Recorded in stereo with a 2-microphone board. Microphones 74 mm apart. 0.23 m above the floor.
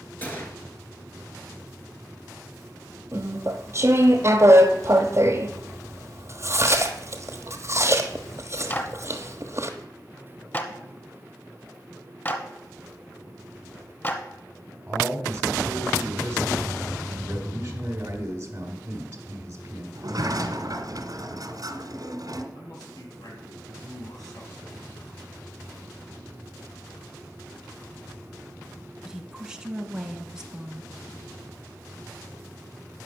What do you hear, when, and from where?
0.2 s a gunshot: 25° left (ahead or behind), 1.5 m
3.1 s chewing: 35° right (ahead or behind), 1.2 m
8.7 s a clap: 30° left (ahead or behind), 1.4 m
14.9 s a man speaking: 25° right (ahead or behind), 1.5 m
19.9 s a sliding door: 55° right (ahead or behind), 1.2 m
22.5 s a man speaking: 70° left (ahead or behind), 6.5 m
29.0 s a woman speaking: 10° right (ahead or behind), 1.2 m